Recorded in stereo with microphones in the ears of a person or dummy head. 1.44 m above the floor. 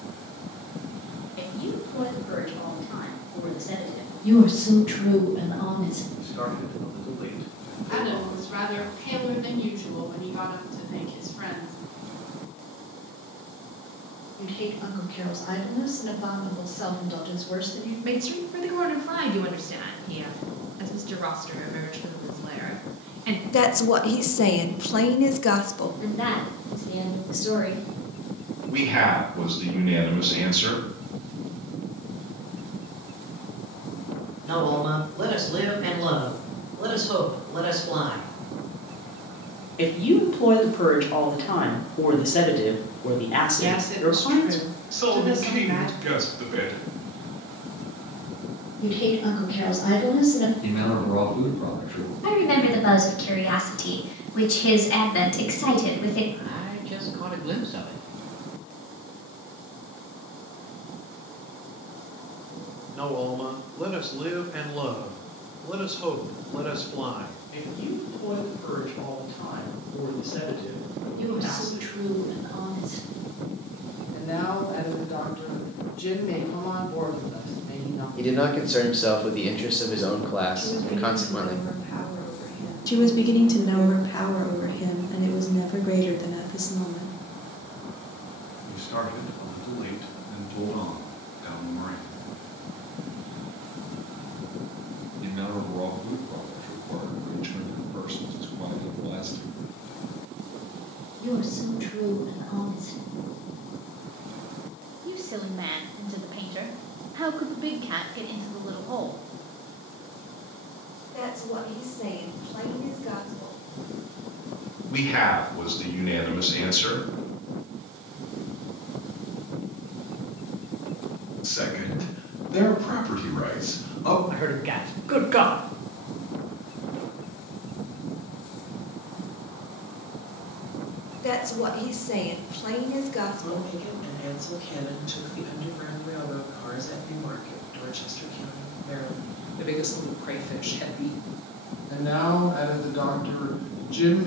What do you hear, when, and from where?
1.4 s a woman speaking: 50° left (ahead or behind), 0.8 m; by 4.1 s 60° left (ahead or behind), 2.5 m
4.2 s a woman speaking: 35° left (ahead or behind), 1.3 m
6.1 s a man speaking: 85° left, 2 m
7.9 s a woman speaking: 90° left, 2 m
14.4 s a woman speaking: 55° left (ahead or behind), 1.6 m
18.0 s a woman speaking: 65° right (ahead or behind), 0.6 m
23.5 s a woman speaking: 75° left (ahead or behind), 0.5 m
26.0 s a woman speaking: 85° left, 2.5 m
28.7 s a man speaking: 85° right, 1.3 m
34.4 s a man speaking: 80° right, 2 m
39.8 s a woman speaking: 40° left (ahead or behind), 0.9 m
43.6 s a woman speaking: 55° right (ahead or behind), 1.2 m
44.9 s a man speaking: 85° right, 1.3 m
48.8 s a woman speaking: 50° left (ahead or behind), 1.8 m
50.6 s a man speaking: 75° left (ahead or behind), 1.6 m
52.2 s a woman speaking: 65° left (ahead or behind), 1.4 m
56.3 s a man speaking: 35° right (ahead or behind), 0.7 m
62.9 s a man speaking: 5° right (ahead or behind), 0.7 m
67.5 s a woman speaking: 85° left, 1.6 m
71.2 s a woman speaking: 55° right (ahead or behind), 1.9 m
74.1 s a man speaking: 45° left (ahead or behind), 1.3 m
78.2 s a man speaking: 5° left (ahead or behind), 0.8 m
80.5 s a woman speaking: 80° left, 2.5 m
82.9 s a woman speaking: 20° left (ahead or behind), 0.6 m
88.7 s a man speaking: 65° left (ahead or behind), 1.4 m
95.2 s a man speaking: 30° right (ahead or behind), 1.3 m
101.2 s a woman speaking: 60° left (ahead or behind), 2.5 m
105.0 s a woman speaking: 25° right (ahead or behind), 0.5 m
111.1 s a woman speaking: 45° left (ahead or behind), 1.5 m
114.9 s a man speaking: 80° left, 1.6 m
121.4 s a man speaking: 65° left (ahead or behind), 2.5 m
124.3 s a man speaking: 40° right (ahead or behind), 0.7 m
131.2 s a woman speaking: 60° left (ahead or behind), 0.9 m
133.4 s a woman speaking: 80° left, 2 m
139.6 s a woman speaking: 50° left (ahead or behind), 0.9 m
141.9 s a man speaking: 75° left (ahead or behind), 1.6 m